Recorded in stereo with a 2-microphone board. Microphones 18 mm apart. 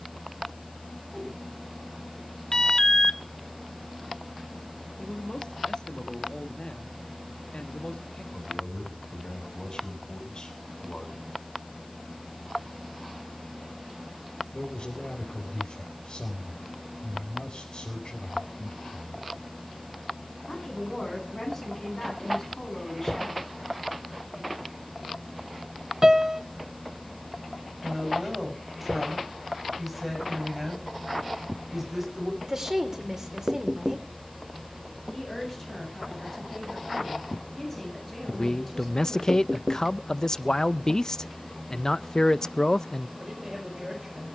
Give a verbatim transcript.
He was a most estimable old man, and the most... But the other, the man of lesser importance, arrived. There was a radical defect somewhere, and I must search it out and find it. After the war, Remsen came back in his polo and shirt. Well, well, Trump, he said, anyhow. Is this the way? It's a shame to miss this anyway. He urged her, however, to pay her money, hinting that jail... We domesticate a cub of this wild beast and not fear its growth and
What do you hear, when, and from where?
1.1 s a whoosh: 5° left (ahead or behind), 4 m
2.5 s an alarm: 35° left (ahead or behind), 0.8 m
5.0 s a man speaking: 65° left (ahead or behind), 1.5 m
8.3 s a man speaking: 40° left (ahead or behind), 6.5 m
14.5 s a man speaking: 55° left (ahead or behind), 4.5 m
20.5 s a woman speaking: 25° left (ahead or behind), 9.5 m
26.0 s a piano: 30° right (ahead or behind), 0.8 m
27.8 s a woman speaking: 5° right (ahead or behind), 8 m
32.4 s a woman speaking: 35° right (ahead or behind), 4 m
35.1 s a woman speaking: 20° left (ahead or behind), 9 m
38.3 s a man speaking: 30° left (ahead or behind), 0.6 m
43.2 s a man speaking: 20° right (ahead or behind), 7 m